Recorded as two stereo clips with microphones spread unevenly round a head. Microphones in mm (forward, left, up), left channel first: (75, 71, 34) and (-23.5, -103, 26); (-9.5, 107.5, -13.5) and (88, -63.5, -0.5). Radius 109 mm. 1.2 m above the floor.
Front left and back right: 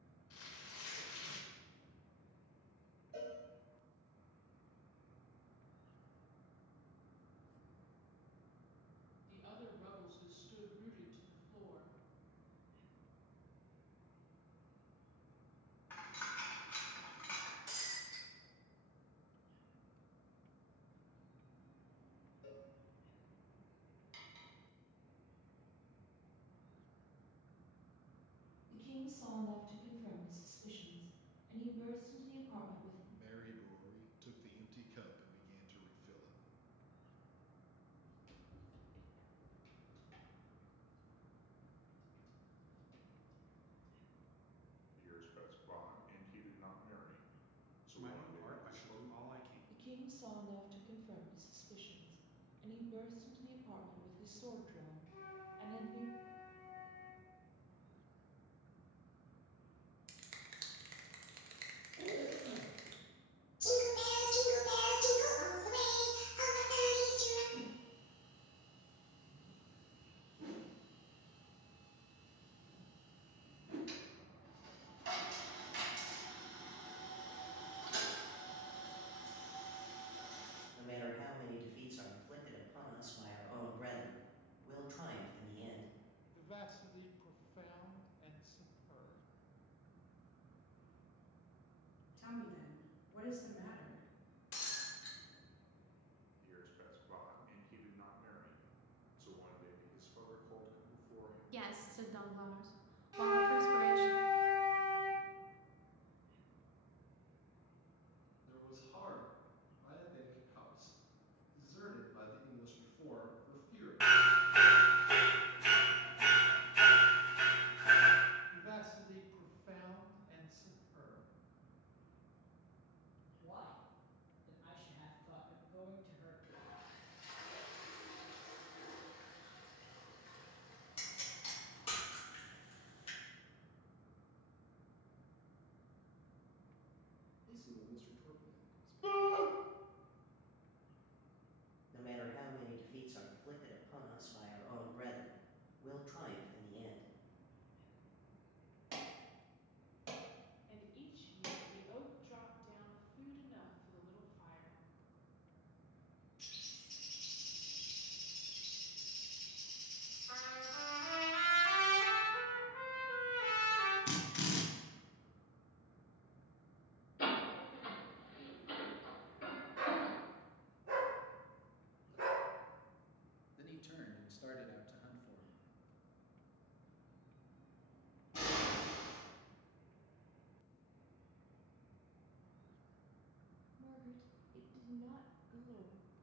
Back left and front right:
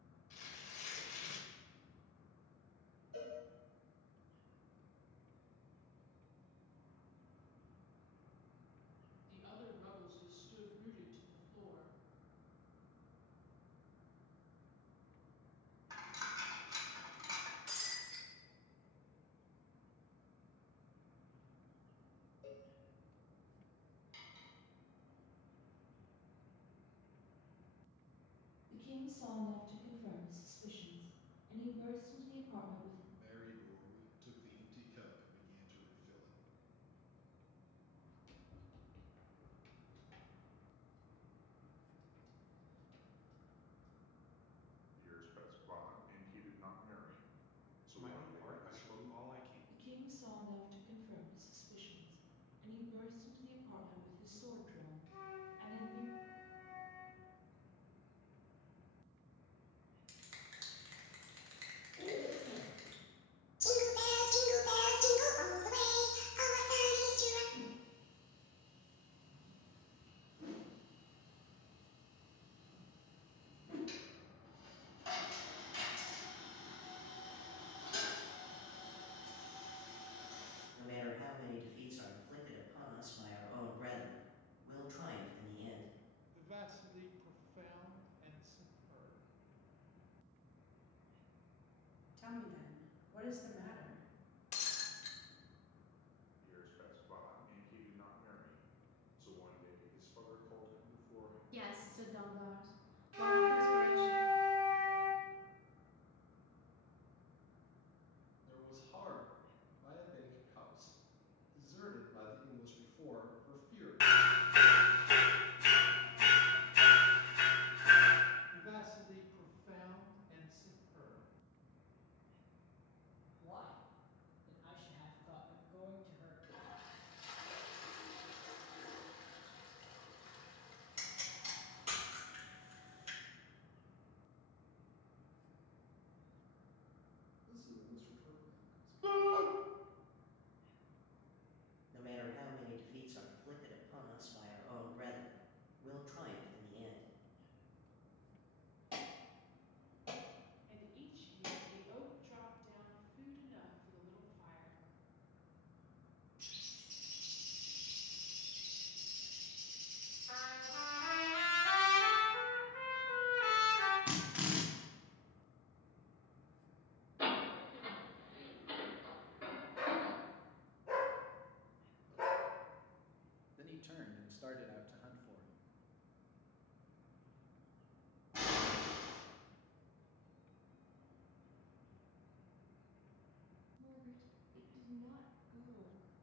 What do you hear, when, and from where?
0.3 s tearing paper: 65° left, 0.7 m
3.1 s a cowbell: 80° right, 2.0 m
9.3 s a woman speaking: 65° right, 1.8 m
15.9 s a dropped coin: 10° right, 0.7 m
17.7 s breaking glass: 45° right, 1.6 m
22.4 s a cowbell: 50° left, 0.8 m
24.1 s cutlery clinking: 85° right, 0.8 m
28.7 s a woman speaking: 100° right, 2 m
33.1 s a man speaking: 100° right, 0.5 m
38.0 s running footsteps: 165° right, 1.6 m; by 43.9 s 10° right, 2.5 m
45.0 s a man speaking: 10° left, 0.8 m
48.0 s a man speaking: 155° right, 0.7 m
49.7 s a woman speaking: 55° right, 0.9 m
55.1 s a flute: 115° left, 0.5 m
60.1 s a finger snap: 85° right, 0.7 m
62.0 s a zipper: 160° right, 0.5 m
63.6 s singing: 50° left, 0.8 m
67.5 s a whoosh: 125° right, 1.5 m
73.9 s a dropped coin: 115° right, 1.5 m
80.8 s a man speaking: 35° right, 1.8 m
86.3 s a man speaking: 5° right, 0.5 m
92.2 s a woman speaking: 35° left, 1.8 m
94.5 s breaking glass: 70° left, 0.6 m
96.4 s a man speaking: 165° right, 0.6 m
101.5 s a woman speaking: 110° right, 0.7 m
103.1 s a flute: 45° right, 0.9 m
108.5 s a man speaking: 45° left, 1.8 m
114.0 s hammering: 150° left, 0.7 m
118.5 s a man speaking: 135° right, 1.2 m
123.4 s a man speaking: 105° right, 2.0 m
126.4 s a toilet flushing: 60° left, 0.6 m
131.0 s a pop: straight ahead, 1.3 m
137.5 s a man speaking: 30° right, 1.2 m
139.0 s a shout: straight ahead, 0.7 m
141.9 s a man speaking: 20° right, 1.0 m
148.9 s an alarm: 125° right, 1.3 m
150.7 s a woman speaking: straight ahead, 1.2 m
156.4 s a bird: 25° right, 0.9 m
160.3 s a trumpet: 50° left, 1.6 m
164.1 s a drill: 25° left, 0.6 m
167.2 s a door slam: 15° left, 1.6 m
169.8 s a dog barking: 150° right, 0.9 m
173.6 s a man speaking: 20° left, 0.6 m
178.3 s an explosion: 15° left, 1.7 m
183.8 s a woman speaking: 75° right, 0.5 m